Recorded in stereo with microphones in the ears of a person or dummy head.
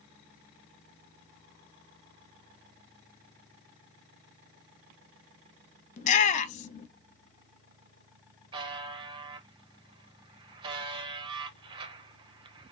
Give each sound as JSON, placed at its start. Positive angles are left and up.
{"t": 6.0, "sound": "a shout", "side_deg": 40, "distance_m": 0.6}
{"t": 8.5, "sound": "a buzzer", "side_deg": -25, "distance_m": 0.7}